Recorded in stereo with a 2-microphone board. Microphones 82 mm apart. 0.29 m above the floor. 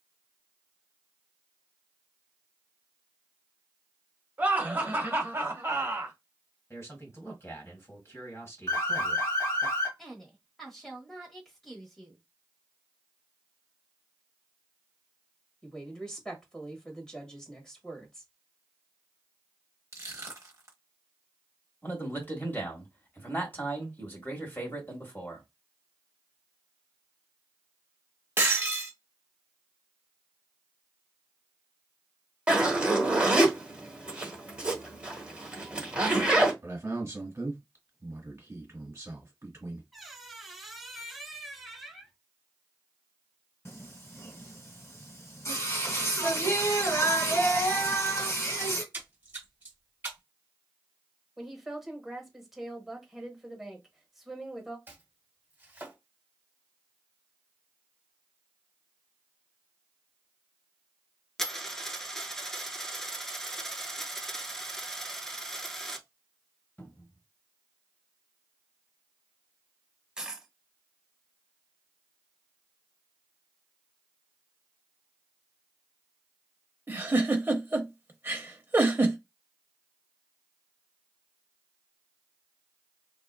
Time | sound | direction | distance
4.4 | laughter | 20° right (ahead or behind) | 1.3 m
6.7 | a man speaking | 35° left (ahead or behind) | 2.0 m
8.7 | an alarm | 40° left (ahead or behind) | 1.5 m
10.0 | a woman speaking | 5° left (ahead or behind) | 1.1 m
15.6 | a woman speaking | 10° left (ahead or behind) | 1.5 m
19.9 | crushing | 40° right (ahead or behind) | 0.9 m
21.8 | a man speaking | 25° left (ahead or behind) | 1.4 m
28.4 | breaking glass | 30° right (ahead or behind) | 1.1 m
32.5 | a zipper | 15° right (ahead or behind) | 1.3 m
36.6 | a man speaking | 35° right (ahead or behind) | 1.6 m
39.9 | a squeak | centre (ahead or behind) | 0.7 m
43.6 | singing | 40° left (ahead or behind) | 1.6 m
48.9 | a splash | 25° right (ahead or behind) | 1.7 m
51.4 | a woman speaking | 5° right (ahead or behind) | 1.1 m
54.9 | chopping | 25° right (ahead or behind) | 1.7 m
61.4 | a dropped coin | 5° left (ahead or behind) | 0.6 m
66.8 | a cupboard door | 25° left (ahead or behind) | 1.7 m
70.2 | a dropped coin | 10° right (ahead or behind) | 0.7 m
76.9 | a giggle | 25° right (ahead or behind) | 0.6 m